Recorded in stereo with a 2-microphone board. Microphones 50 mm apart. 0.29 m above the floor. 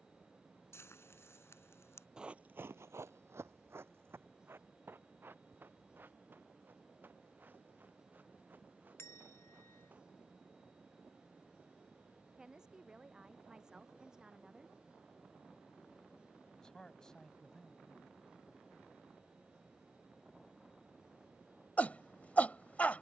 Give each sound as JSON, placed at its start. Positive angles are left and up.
{"t": 0.7, "sound": "frying", "side_deg": 60}
{"t": 2.2, "sound": "running footsteps", "side_deg": -15}
{"t": 9.0, "sound": "a bell", "side_deg": 55}
{"t": 12.4, "sound": "a woman speaking", "side_deg": -15}
{"t": 16.6, "sound": "a man speaking", "side_deg": 15}
{"t": 21.8, "sound": "a shout", "side_deg": 30}